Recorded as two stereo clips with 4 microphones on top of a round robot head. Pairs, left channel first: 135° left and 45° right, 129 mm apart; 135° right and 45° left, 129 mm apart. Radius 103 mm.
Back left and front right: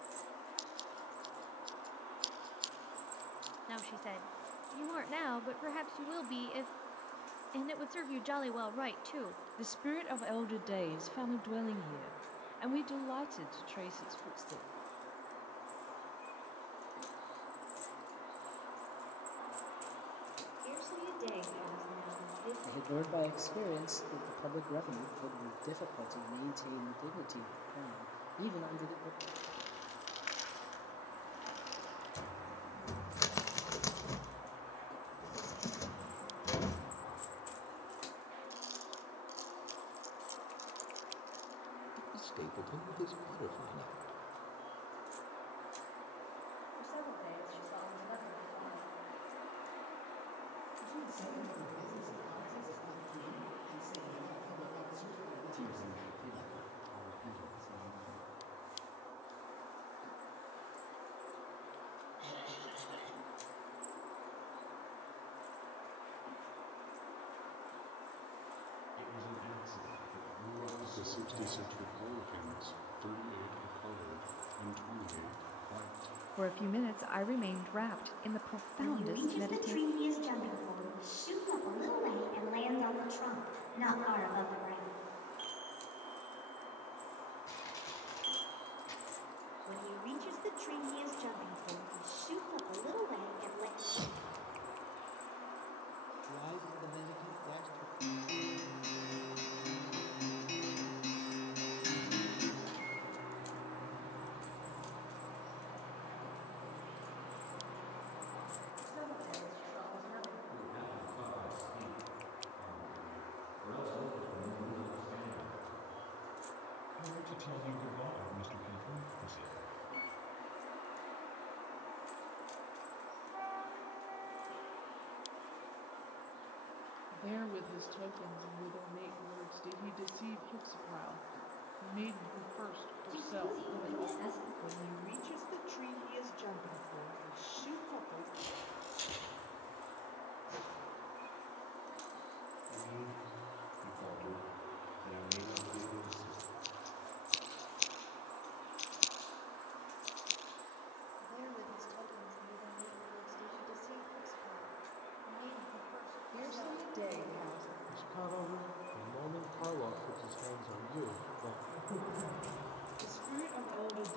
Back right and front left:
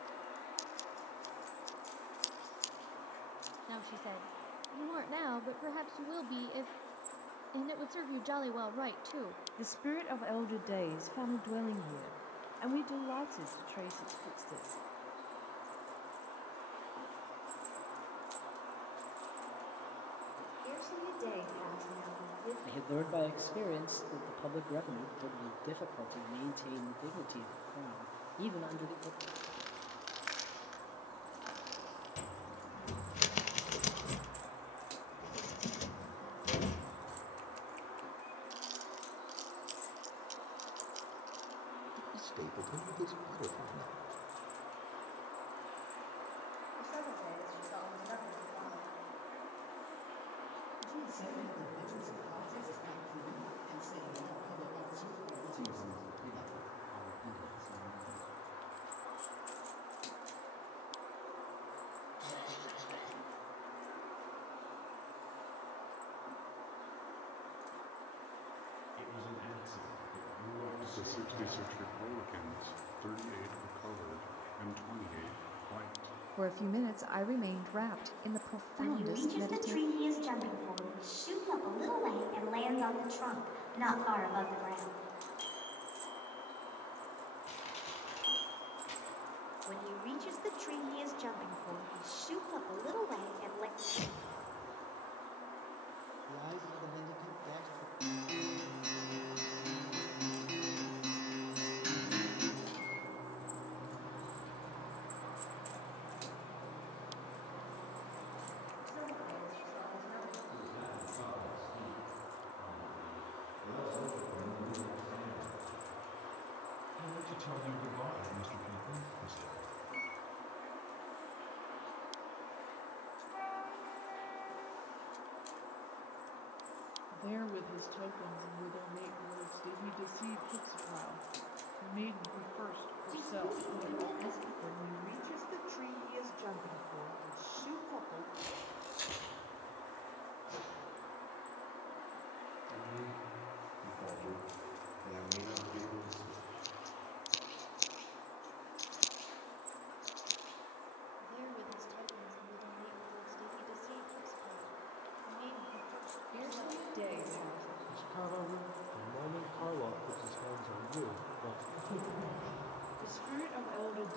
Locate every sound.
0.6 s scissors: 75° right, 1.1 m
3.7 s a woman speaking: 55° left, 0.7 m
9.6 s a woman speaking: 155° right, 0.7 m
20.6 s a woman speaking: 65° right, 2.5 m
22.6 s a man speaking: 170° left, 1.1 m
29.2 s crumpling: 140° left, 4 m
32.2 s a cupboard door: 160° right, 0.6 m
38.5 s chewing: 25° left, 1.0 m
42.0 s a man speaking: 95° left, 1.4 m
46.8 s a woman speaking: 165° left, 4 m
50.8 s a man speaking: 170° right, 10 m
55.5 s a man speaking: 70° right, 4 m
62.2 s a cough: 75° right, 2.5 m
69.0 s a man speaking: 175° right, 5 m
70.8 s a man speaking: 65° right, 1.8 m
76.4 s a woman speaking: 70° left, 0.7 m
78.8 s a woman speaking: 140° left, 5 m
85.4 s a chime: 55° right, 2.0 m
87.5 s crushing: 165° right, 4 m
89.7 s a woman speaking: 40° right, 1.9 m
93.8 s a thud: 100° right, 0.7 m
96.3 s a man speaking: 95° left, 1.7 m
98.0 s a guitar: 130° left, 3 m
102.6 s a microwave: 90° right, 4 m
108.8 s a woman speaking: 110° right, 8 m
110.5 s a man speaking: 130° right, 9.5 m
117.0 s a man speaking: 130° left, 5 m
119.9 s a microwave: 150° left, 0.5 m
123.3 s a flute: 65° right, 0.8 m
127.1 s a woman speaking: 95° right, 1.3 m
133.1 s a woman speaking: 130° right, 8.5 m
134.6 s a woman speaking: 115° left, 1.9 m
138.3 s a camera shutter: 165° left, 9.5 m
140.5 s a whoosh: 115° right, 9.5 m
142.7 s a man speaking: 165° left, 8.5 m
145.3 s scissors: 160° left, 1.0 m
151.2 s a woman speaking: 20° left, 2.5 m
156.3 s a woman speaking: 10° left, 3 m
157.9 s a man speaking: straight behind, 1.4 m
161.7 s a crack: 115° right, 8 m
163.0 s a woman speaking: 55° right, 2 m